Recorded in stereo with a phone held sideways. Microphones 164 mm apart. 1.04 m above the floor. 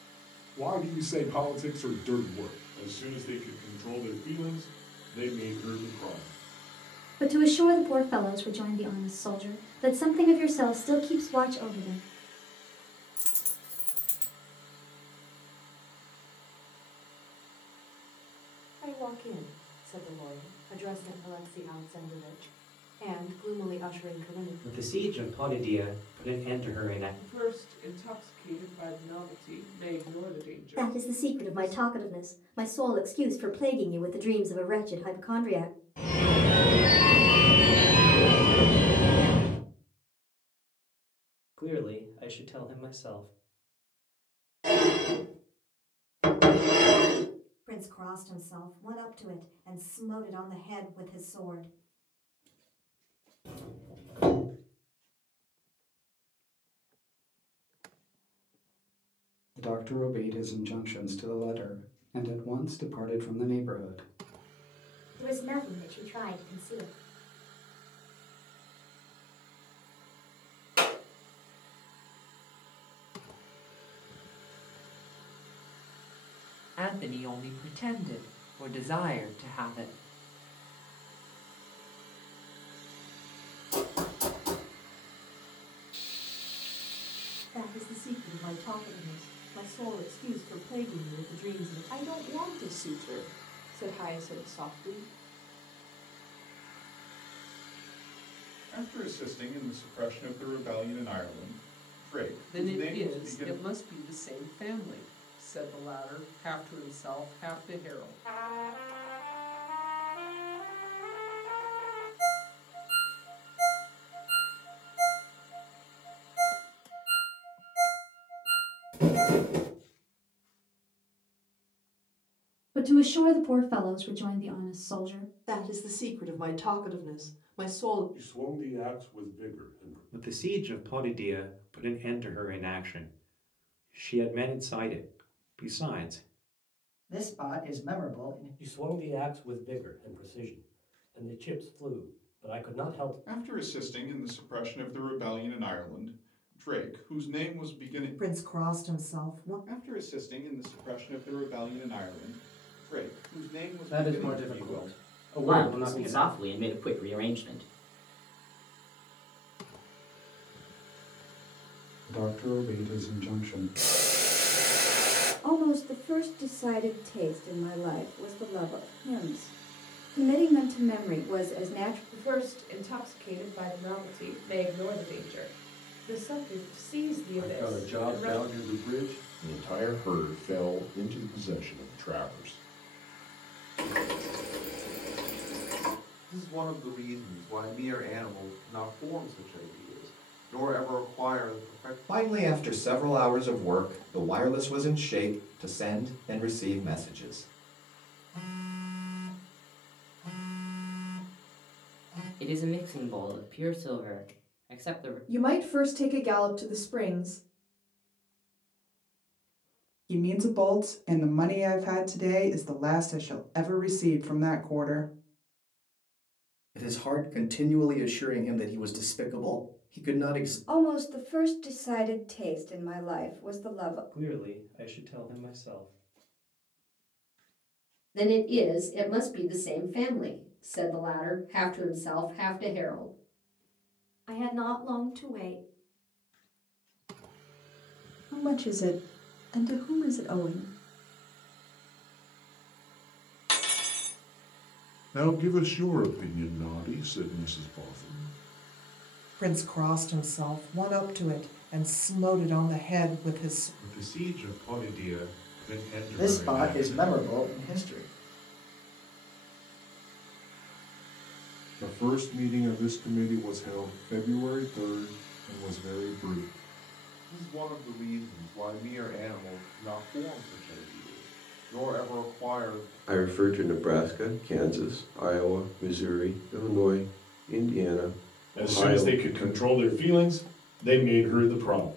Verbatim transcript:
Why do you say politics are dirty work? As soon as they could control their feelings, they made Ruby cry. But to assure the poor fellows, rejoined the honest soldier, that something of yourself still keeps watch over them. Pray walk in, said the lawyer, addressing Alexei Alexandrovich, and gloomily ushering Karenin. But the siege of Ponidia put an end to her inact. First, intoxicated by the novelty, may ignore the danger. That is the secret of my talkativeness, my sole excuse for plaguing you with the dreams of a wretched hypochondriac. Clearly, I should tell him myself. Prince crossed himself, went up to it, and smote it on the head with his sword. The doctor obeyed his injunctions to the letter, and at once departed from the neighborhood. There was nothing that she tried to conceal. Anthony only pretended or desired to have it. That is the secret of my talkativeness, my sole excuse for plaguing you with the dreams of it. I don't want a suitor, said Hyacinth softly. After assisting in the suppression of the rebellion in Ireland, Drake... Then it is, begin... it must be the same family, said the latter, half to himself, half to Harold. But to assure the poor fellows, rejoined the honest soldier, that is the secret of my talkativeness, my soul... He swung the axe with vigor. And... But the siege of Ponidia put an end to her inaction. She had men inside it. Besides, this spot is memorable. In... He swung the axe with vigor and precision, and the chips flew, but I could not help... After assisting in the suppression of the rebellion in Ireland, Drake, whose name was beginning... Prince crossed himself. What? After assisting in the suppression of the rebellion in Ireland, Drake, whose name was... That is more difficult. A word will not be softly and made a quick rearrangement. The doctor obeyed his injunction. Almost the first decided taste in my life was the love of hymns. Committing them to memory was as natural. The first, intoxicated by the novelty, may ignore the danger. The second seized the abyss. I got a job down near the bridge. The entire herd fell into the possession of the trappers. This is one of the reasons why mere animals cannot form such ideas, nor ever acquire the perfect... Finally, after several hours of work, the wireless was in shape to send and receive messages. It is a mixing bowl of pure silver, except the... You might first take a gallop to the springs. He means a bolt, and the money I've had today is the last I shall ever receive from that quarter. At his heart continually assuring him that he was despicable, he could not ex- Almost the first decided taste in my life was the love of... Clearly, I should tell him myself. Then it is, it must be the same family, said the latter, half to himself, half to Harold. I had not long to wait. How much is it, and to whom is it owing? Now give us your opinion, Noddy, said Missus Boffin. Prince crossed himself, went up to it, and smote it on the head with his... With the siege of Ponidia put an end to... This spot is memorable in history. The first meeting of this committee was held February third and was very brief. This is one of the reasons why mere animals cannot form such ideas, nor ever acquire... I refer to Nebraska, Kansas, Iowa, Missouri, Illinois, Indiana... As soon as they could control their feelings, they made her the problem.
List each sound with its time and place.
0.6 s a man speaking: 5° right (ahead or behind), 0.8 m
2.8 s a man speaking: 25° left (ahead or behind), 1.1 m
7.2 s a woman speaking: centre (ahead or behind), 1.6 m
13.2 s a dropped coin: 35° left (ahead or behind), 0.6 m
18.8 s a woman speaking: 30° left (ahead or behind), 1.4 m
24.6 s a man speaking: 40° right (ahead or behind), 1.0 m
27.2 s a woman speaking: 60° left (ahead or behind), 1.4 m
30.8 s a woman speaking: 15° right (ahead or behind), 1.4 m
36.0 s a phone ringing: 55° left (ahead or behind), 0.8 m
41.6 s a man speaking: 35° left (ahead or behind), 0.7 m
44.6 s dishes clattering: 55° right (ahead or behind), 1.1 m
47.7 s a woman speaking: 35° left (ahead or behind), 1.6 m
53.5 s a doorbell: 25° right (ahead or behind), 1.0 m
59.6 s a man speaking: 40° left (ahead or behind), 0.7 m
65.2 s a woman speaking: 20° left (ahead or behind), 1.9 m
70.8 s a clap: 65° right (ahead or behind), 1.1 m
76.8 s a woman speaking: 10° left (ahead or behind), 0.6 m
83.7 s running footsteps: 40° right (ahead or behind), 1.4 m
85.9 s frying: 35° left (ahead or behind), 0.8 m
87.5 s a woman speaking: 30° left (ahead or behind), 1.1 m
91.9 s a woman speaking: 20° right (ahead or behind), 0.6 m
98.7 s a man speaking: 15° left (ahead or behind), 1.9 m
102.5 s a woman speaking: centre (ahead or behind), 0.7 m
108.2 s a trumpet: 35° left (ahead or behind), 1.1 m
112.2 s a ringtone: 60° left (ahead or behind), 1.2 m
118.9 s crumpling: 60° right (ahead or behind), 0.7 m
122.8 s a woman speaking: 25° right (ahead or behind), 0.8 m
125.5 s a woman speaking: 25° right (ahead or behind), 0.9 m
128.1 s a man speaking: 25° left (ahead or behind), 1.4 m
130.1 s a man speaking: 60° right (ahead or behind), 0.6 m
137.1 s a man speaking: 10° left (ahead or behind), 1.8 m
138.6 s a man speaking: 45° left (ahead or behind), 1.1 m
143.3 s a man speaking: 35° left (ahead or behind), 0.8 m
148.2 s a woman speaking: 65° right (ahead or behind), 0.7 m
149.7 s a man speaking: 55° left (ahead or behind), 1.7 m
153.9 s a woman speaking: 20° left (ahead or behind), 0.7 m
155.5 s a man speaking: 10° left (ahead or behind), 1.9 m
162.1 s a man speaking: 15° left (ahead or behind), 1.6 m
163.8 s boiling: 75° right (ahead or behind), 0.6 m
165.4 s a woman speaking: 15° left (ahead or behind), 1.1 m
172.1 s a woman speaking: 50° right (ahead or behind), 1.0 m
177.4 s a man speaking: 10° right (ahead or behind), 1.4 m
179.4 s a man speaking: 45° left (ahead or behind), 1.4 m
183.8 s a running tap: 65° left (ahead or behind), 0.8 m
186.3 s a man speaking: 20° left (ahead or behind), 1.5 m
192.1 s a man speaking: 45° right (ahead or behind), 0.6 m
198.3 s a phone buzzing: 10° right (ahead or behind), 0.7 m
202.4 s a man speaking: 35° right (ahead or behind), 0.7 m
205.3 s a woman speaking: 10° right (ahead or behind), 1.0 m
210.1 s a woman speaking: 25° right (ahead or behind), 0.7 m
216.8 s a man speaking: 60° left (ahead or behind), 0.8 m
220.7 s a woman speaking: 5° left (ahead or behind), 1.3 m
224.1 s a man speaking: 70° right (ahead or behind), 0.6 m
228.2 s a woman speaking: 60° left (ahead or behind), 1.1 m
234.3 s a woman speaking: 5° left (ahead or behind), 1.9 m
238.3 s a woman speaking: 20° left (ahead or behind), 0.6 m
243.5 s cutlery clinking: 35° left (ahead or behind), 0.7 m
245.1 s a man speaking: 15° left (ahead or behind), 0.5 m
249.4 s a woman speaking: 65° right (ahead or behind), 0.5 m
253.8 s a man speaking: 5° left (ahead or behind), 1.0 m
256.2 s a man speaking: 20° left (ahead or behind), 0.7 m
261.8 s a man speaking: 65° right (ahead or behind), 1.3 m
267.3 s a man speaking: 60° left (ahead or behind), 1.6 m
273.1 s a man speaking: 10° right (ahead or behind), 0.6 m
278.6 s a man speaking: 45° left (ahead or behind), 1.0 m